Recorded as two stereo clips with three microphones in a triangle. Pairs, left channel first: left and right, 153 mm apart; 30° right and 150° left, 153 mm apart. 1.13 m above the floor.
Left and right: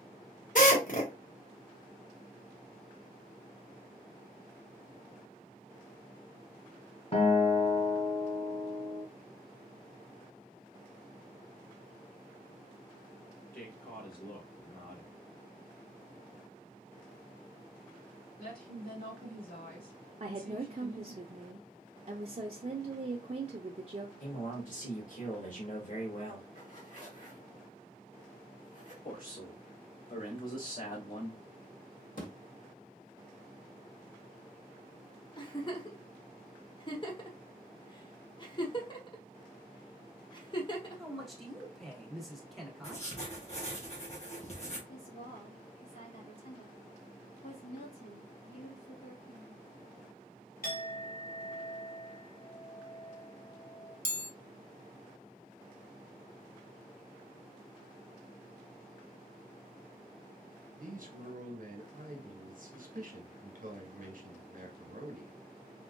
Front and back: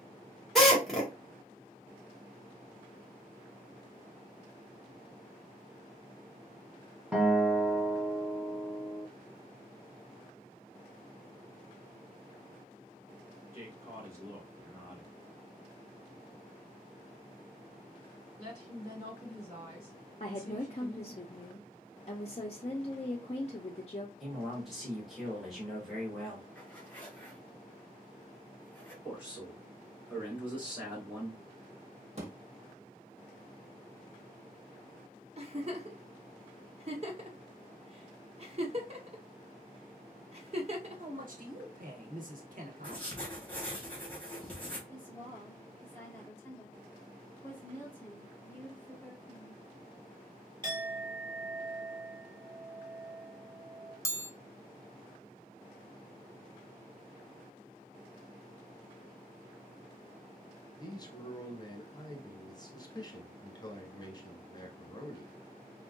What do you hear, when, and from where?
0.6 s a drill: 60° left, 1.6 m
7.1 s a guitar: 65° left, 1.4 m
13.5 s a man speaking: 80° left, 2 m
18.4 s a woman speaking: 90° left, 2.5 m
20.2 s a woman speaking: 65° right, 0.5 m
24.2 s a man speaking: 60° left, 1.4 m
26.6 s a zipper: 50° left, 1.9 m
29.0 s a man speaking: 70° left, 2.5 m
32.2 s a thud: 110° left, 1.4 m
35.4 s a giggle: 130° left, 0.8 m
41.0 s a man speaking: straight behind, 1.2 m
42.8 s writing: 50° left, 1.7 m
44.9 s a woman speaking: 50° left, 2.5 m
50.6 s a clink: 95° left, 1.7 m
54.0 s a chime: 105° right, 0.5 m
60.8 s a man speaking: 90° right, 1.0 m